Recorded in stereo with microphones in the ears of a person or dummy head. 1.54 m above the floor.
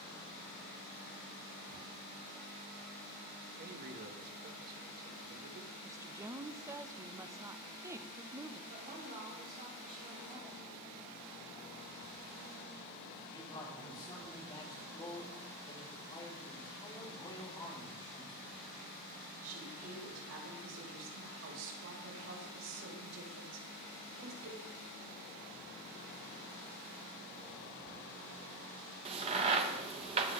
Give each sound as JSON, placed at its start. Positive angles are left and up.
{"t": 3.6, "sound": "a man speaking", "side_deg": -45, "distance_m": 1.2}
{"t": 5.8, "sound": "a woman speaking", "side_deg": -15, "distance_m": 0.6}
{"t": 8.7, "sound": "a woman speaking", "side_deg": -40, "distance_m": 2.0}
{"t": 13.3, "sound": "a man speaking", "side_deg": 20, "distance_m": 3.5}
{"t": 19.4, "sound": "a woman speaking", "side_deg": -85, "distance_m": 6.5}
{"t": 24.4, "sound": "a cowbell", "side_deg": -70, "distance_m": 7.0}
{"t": 29.1, "sound": "a crack", "side_deg": -30, "distance_m": 1.0}